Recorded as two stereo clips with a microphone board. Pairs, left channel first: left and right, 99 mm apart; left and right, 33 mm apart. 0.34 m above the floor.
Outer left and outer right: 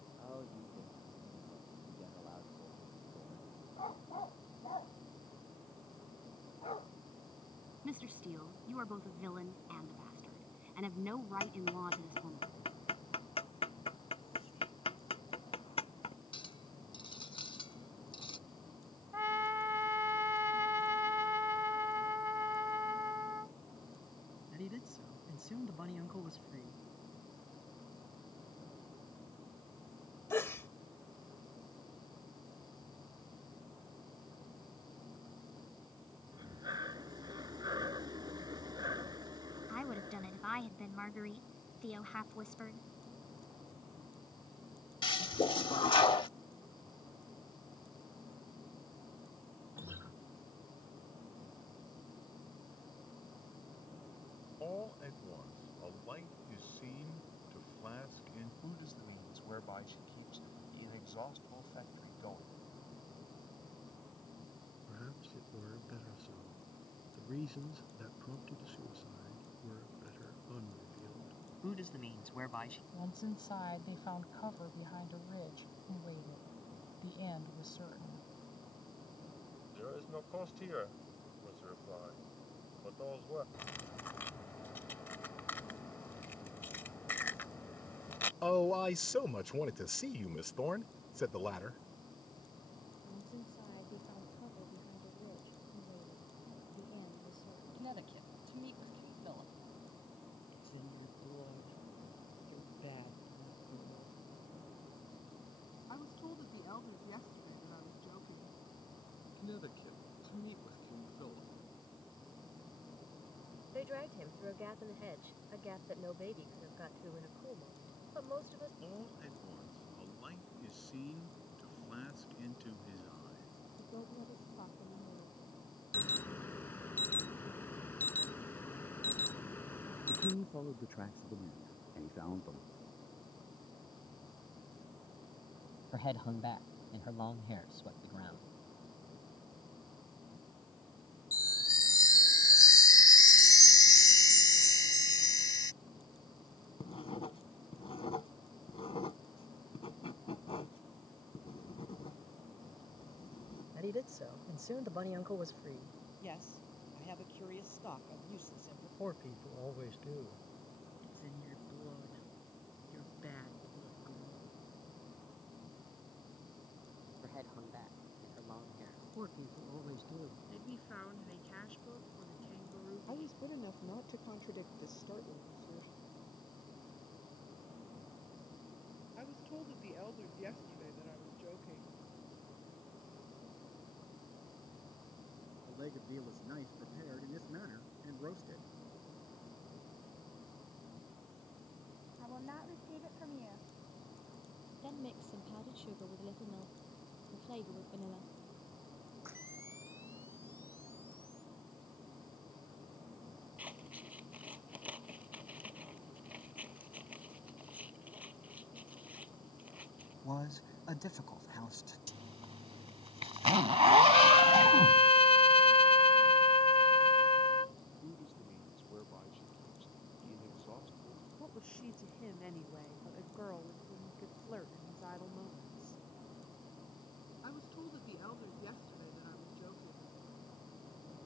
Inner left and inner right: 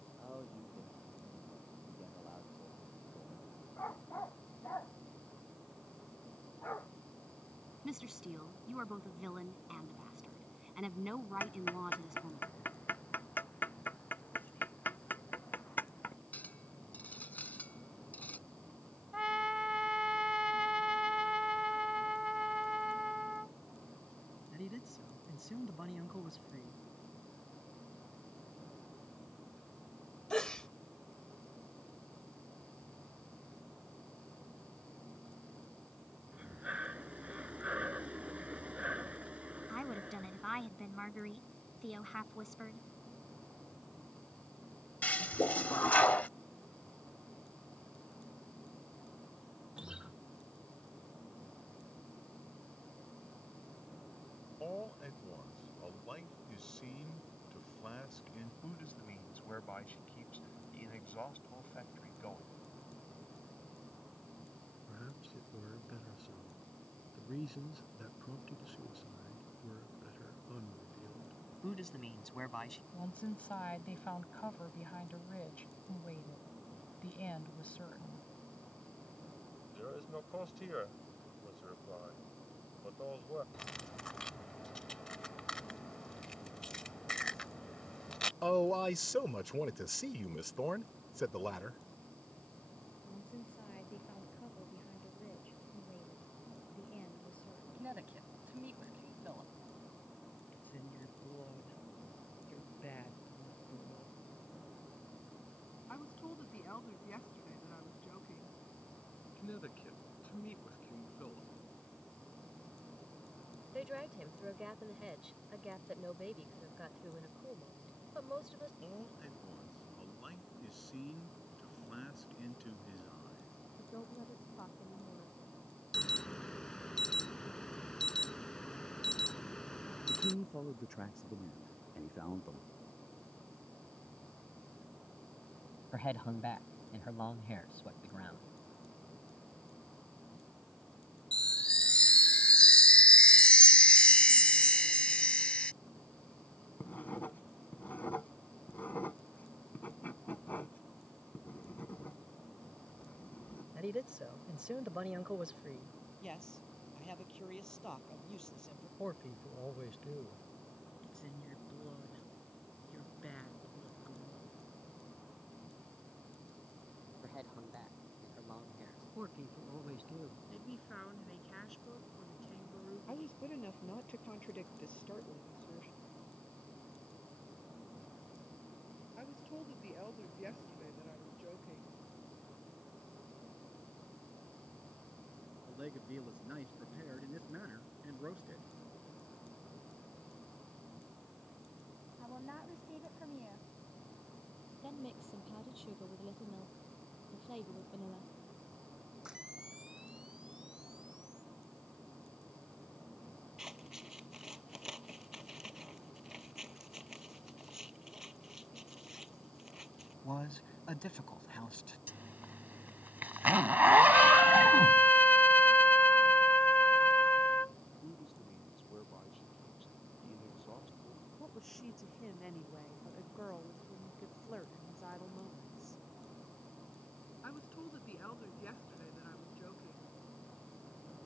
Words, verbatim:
how you can, again, allow the soldiers to Mister Steele, you are both a villain and a bastard, and have no right in law to this woman. He did so, and soon the bunny uncle was free. I would have done it if I had been Marguerite, Theo half whispered. All at once, a light is seen to flask in. Food is the means whereby she keeps the inexhaustible factory going. Perhaps it were better so. The reasons that prompted the suicide were better unrevealed. Food is the means whereby she... Once inside, they found cover behind a ridge and waited. The end was certain. There is no cost here, was the reply. But all's well. Oh, I so much wanted to see you, Miss Thorne, said the latter. Once inside, they found cover behind a ridge and waited. The end was certain. Connecticut, to meet with King Philip. It's in your blood. You're bad, Miss Steele. I was told of the elders yesterday that I was joking. Connecticut, to meet with King Philip. They dragged him through a gap in the hedge, a gap that no baby could have got through in a cool moment. But most of us... All at once, a light is seen to flask into his eyes. I don't let it talk anymore. The king followed the tracks of the wind, and he found them. Her head hung back, and her long hair swept the ground. He did so, and soon the bunny uncle was free. Yes, I have a curious stock of useless information. Poor people always do. It's in your blood. Your bad political blood. Her head hung back, and her long hair. Poor people always do. They'd be found in a cash book or the kangaroo. I was good enough not to contradict this startling assertion. I was told of the elders yesterday that I was joking. A leg of veal is nice prepared in this manner and roasted. I will not receive it from you. Then mix some powdered sugar with a little milk and flavor with vanilla. Was a difficult house to... Food is the means whereby she keeps the inexhaustible. What was she to him anyway, but a girl with whom he could flirt in his idle moments? I was told of the elders yesterday that I was joking.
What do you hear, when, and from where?
0.2 s a man speaking: 5° right (ahead or behind)
3.8 s a dog barking: 80° left
7.8 s a woman speaking: 15° right (ahead or behind)
11.4 s ticking: 70° left (ahead or behind)
16.3 s a clink: 60° left (ahead or behind)
19.1 s a trumpet: 25° right (ahead or behind)
24.5 s a man speaking: 5° right (ahead or behind)
30.3 s a sneeze: 25° left (ahead or behind)
36.3 s breathing: 45° right (ahead or behind)
39.7 s a woman speaking: 5° left (ahead or behind)
45.0 s a toilet flushing: 60° left (ahead or behind)
49.8 s a guitar: 25° right (ahead or behind)
54.6 s a man speaking: 20° left (ahead or behind)
58.6 s a man speaking: 50° left (ahead or behind)
64.9 s a man speaking: 5° right (ahead or behind)
71.6 s a man speaking: 10° left (ahead or behind)
72.9 s a woman speaking: 50° left (ahead or behind)
79.8 s a man speaking: centre (ahead or behind)
83.5 s cutlery clinking: 20° left (ahead or behind)
88.4 s a man speaking: 5° left (ahead or behind)
93.1 s a woman speaking: 45° left (ahead or behind)
97.8 s a man speaking: 65° right (ahead or behind)
100.5 s a woman speaking: 65° left (ahead or behind)
105.9 s a woman speaking: 50° left (ahead or behind)
109.4 s a man speaking: 50° left (ahead or behind)
113.7 s a woman speaking: 20° right (ahead or behind)
118.8 s a man speaking: centre (ahead or behind)
123.8 s a woman speaking: 80° left
125.9 s an alarm: 20° left (ahead or behind)
130.1 s a man speaking: 20° left (ahead or behind)
135.9 s a man speaking: 55° left (ahead or behind)
141.3 s a chime: 40° left (ahead or behind)
146.8 s writing: 70° left (ahead or behind)
153.7 s a man speaking: 35° right (ahead or behind)
156.2 s a man speaking: 20° left (ahead or behind)
159.0 s a man speaking: 15° left (ahead or behind)
161.0 s a woman speaking: 20° left (ahead or behind)
167.2 s a man speaking: 20° right (ahead or behind)
169.2 s a man speaking: 45° right (ahead or behind)
170.5 s a man speaking: 10° left (ahead or behind)
173.1 s a woman speaking: 40° left (ahead or behind)
179.2 s a woman speaking: centre (ahead or behind)
185.7 s a man speaking: 35° right (ahead or behind)
192.2 s a woman speaking: 15° right (ahead or behind)
194.8 s a woman speaking: 5° right (ahead or behind)
199.2 s a camera shutter: 25° right (ahead or behind)
203.6 s scissors: 15° right (ahead or behind)
210.2 s a man speaking: 40° left (ahead or behind)
212.1 s a zipper: 75° right (ahead or behind)
214.1 s a trumpet: 75° left (ahead or behind)
218.0 s a man speaking: centre (ahead or behind)
221.4 s a woman speaking: 10° left (ahead or behind)
227.4 s a woman speaking: 55° left (ahead or behind)